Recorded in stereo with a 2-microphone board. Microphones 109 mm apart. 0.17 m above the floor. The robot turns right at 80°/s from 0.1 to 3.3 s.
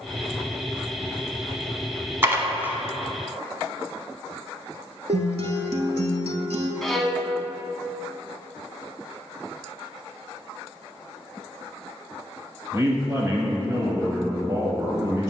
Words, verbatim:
Clean plenty until the revolver when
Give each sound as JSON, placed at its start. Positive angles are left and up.
{"t": 2.2, "sound": "dishes clattering", "side_deg": -25, "distance_m": 0.7}
{"t": 5.1, "sound": "a guitar", "side_deg": -70, "distance_m": 0.6}
{"t": 6.8, "sound": "a violin", "side_deg": 0, "distance_m": 0.6}
{"t": 12.7, "sound": "a man speaking", "side_deg": -20, "distance_m": 1.6}